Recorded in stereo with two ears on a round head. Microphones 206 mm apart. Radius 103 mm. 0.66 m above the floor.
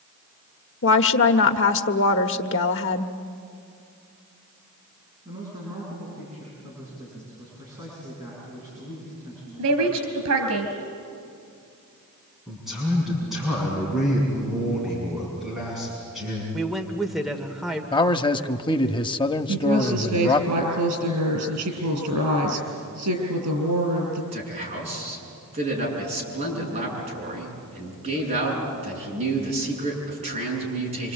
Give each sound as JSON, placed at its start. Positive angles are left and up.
{"t": 0.8, "sound": "a woman speaking", "side_deg": 55, "distance_m": 1.4}
{"t": 5.2, "sound": "a man speaking", "side_deg": -15, "distance_m": 8.0}
{"t": 9.6, "sound": "a woman speaking", "side_deg": -80, "distance_m": 3.5}
{"t": 12.5, "sound": "a man speaking", "side_deg": 0, "distance_m": 5.5}
{"t": 16.5, "sound": "a man speaking", "side_deg": 0, "distance_m": 1.8}
{"t": 17.9, "sound": "a man speaking", "side_deg": 20, "distance_m": 0.9}
{"t": 19.5, "sound": "a woman speaking", "side_deg": -80, "distance_m": 7.0}
{"t": 24.3, "sound": "a man speaking", "side_deg": -30, "distance_m": 8.0}